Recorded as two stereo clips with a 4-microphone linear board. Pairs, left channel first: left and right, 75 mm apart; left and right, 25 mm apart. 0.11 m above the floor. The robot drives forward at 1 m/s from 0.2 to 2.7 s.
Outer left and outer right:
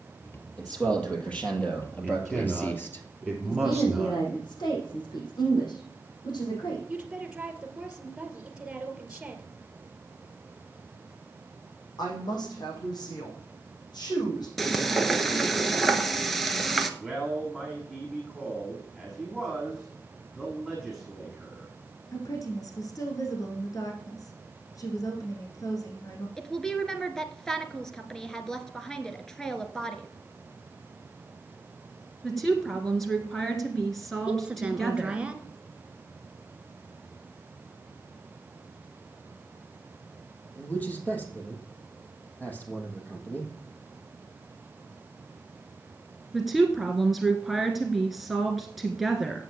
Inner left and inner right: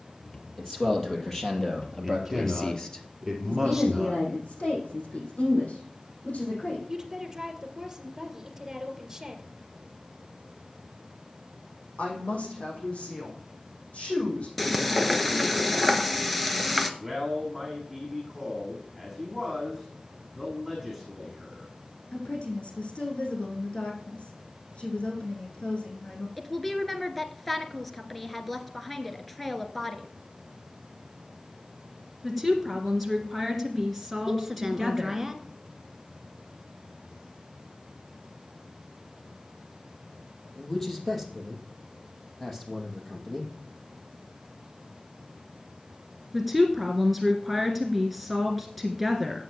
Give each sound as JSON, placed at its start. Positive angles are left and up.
{"t": 0.6, "sound": "a man speaking", "side_deg": 15, "distance_m": 3.5}
{"t": 2.0, "sound": "a man speaking", "side_deg": 0, "distance_m": 2.0}
{"t": 3.4, "sound": "a woman speaking", "side_deg": 75, "distance_m": 5.5}
{"t": 6.9, "sound": "a woman speaking", "side_deg": -10, "distance_m": 2.5}
{"t": 12.0, "sound": "a woman speaking", "side_deg": 70, "distance_m": 6.5}
{"t": 14.6, "sound": "frying", "side_deg": 5, "distance_m": 1.0}
{"t": 17.0, "sound": "a man speaking", "side_deg": 5, "distance_m": 5.5}
{"t": 22.1, "sound": "a woman speaking", "side_deg": 55, "distance_m": 4.5}
{"t": 26.4, "sound": "a woman speaking", "side_deg": 10, "distance_m": 1.3}
{"t": 32.2, "sound": "a woman speaking", "side_deg": 5, "distance_m": 1.8}
{"t": 34.3, "sound": "a woman speaking", "side_deg": -15, "distance_m": 1.4}
{"t": 40.5, "sound": "a man speaking", "side_deg": 20, "distance_m": 3.5}
{"t": 46.3, "sound": "a woman speaking", "side_deg": 0, "distance_m": 1.4}